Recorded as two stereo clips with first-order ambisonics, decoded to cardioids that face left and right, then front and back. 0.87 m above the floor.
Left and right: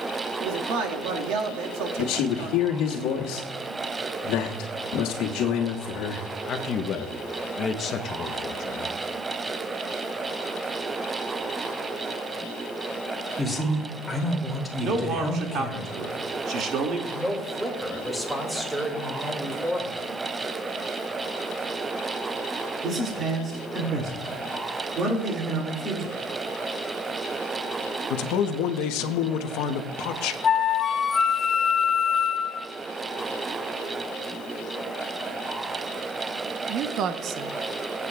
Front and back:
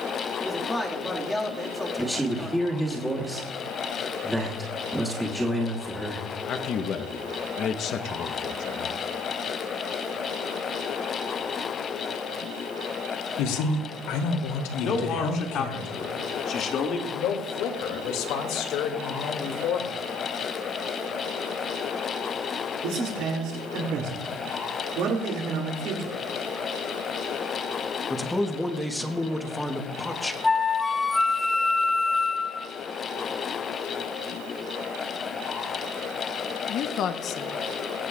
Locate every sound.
0.4 s a man speaking: 85° right, 1.6 m
2.0 s a man speaking: 90° left, 1.6 m
6.5 s a man speaking: 40° left, 0.8 m
13.4 s a man speaking: straight ahead, 2.5 m
14.8 s a man speaking: 45° right, 1.9 m
17.1 s a man speaking: 5° right, 1.7 m
22.8 s a man speaking: 150° right, 2.5 m
28.1 s a man speaking: 85° left, 1.0 m
30.4 s a flute: 70° left, 0.5 m
36.7 s a woman speaking: 50° right, 0.8 m